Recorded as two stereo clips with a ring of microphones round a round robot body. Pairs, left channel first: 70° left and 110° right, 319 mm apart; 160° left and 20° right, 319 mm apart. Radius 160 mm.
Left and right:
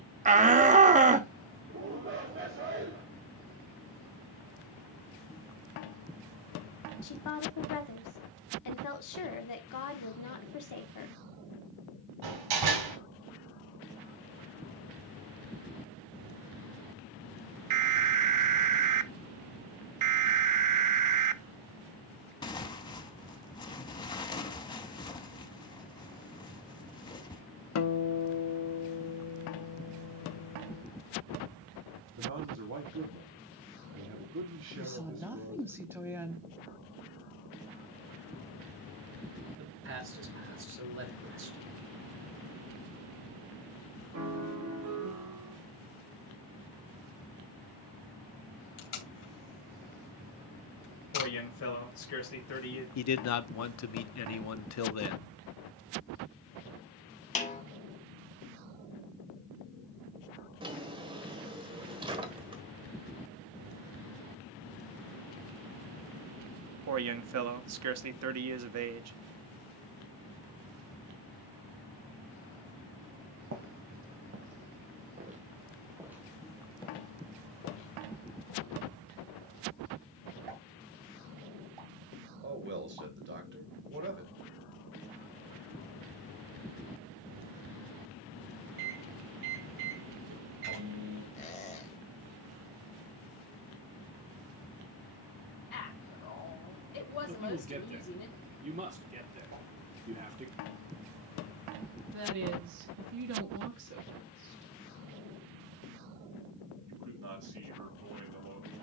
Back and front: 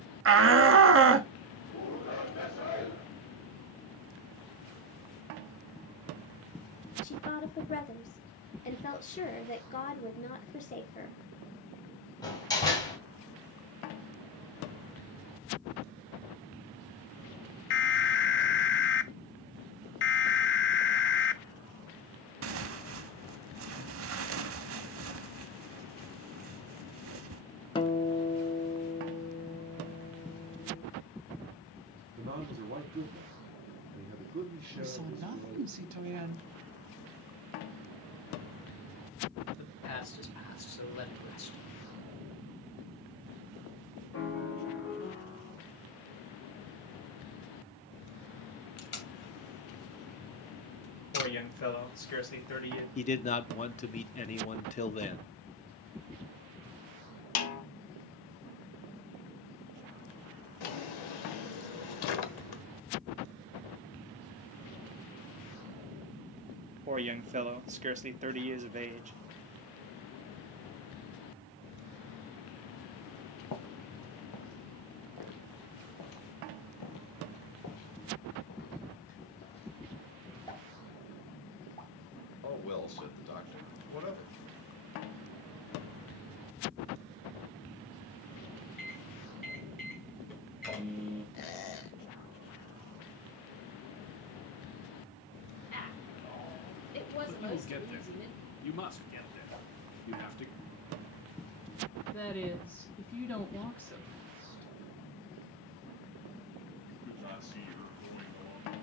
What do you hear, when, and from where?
0.2 s a shout: 55° right, 0.9 m
1.7 s a shout: 160° right, 2.5 m
7.0 s a woman speaking: 90° left, 1.4 m
12.2 s a door slam: 125° right, 3 m
17.7 s an alarm: 150° right, 0.7 m
22.4 s tearing paper: 5° right, 0.6 m
27.8 s a guitar: 85° left, 0.8 m
32.2 s a man speaking: 80° right, 1.4 m
34.8 s a woman speaking: 30° right, 1.1 m
39.6 s a man speaking: 165° right, 3 m
44.1 s a piano: 155° right, 3.5 m
48.8 s tape being pulled: 100° left, 2.5 m
51.1 s a man speaking: 115° left, 2.5 m
53.0 s a man speaking: 95° left, 0.8 m
57.4 s a snare drum: 130° left, 1.2 m
60.6 s a drawer: 170° left, 1.3 m
66.9 s a man speaking: 85° right, 0.8 m
73.5 s footsteps: 160° right, 2 m; by 80.4 s 80° left, 2 m
80.5 s a pop: 125° right, 5 m
82.4 s a man speaking: 170° right, 3 m
88.8 s a microwave: 115° right, 5 m
91.3 s a squeak: 140° left, 1.5 m
95.7 s a woman speaking: 90° left, 2.5 m
97.3 s a man speaking: 175° right, 1.4 m
99.5 s a whoosh: 150° right, 5 m
102.1 s a woman speaking: 120° right, 1.4 m
106.9 s a man speaking: 145° right, 6.5 m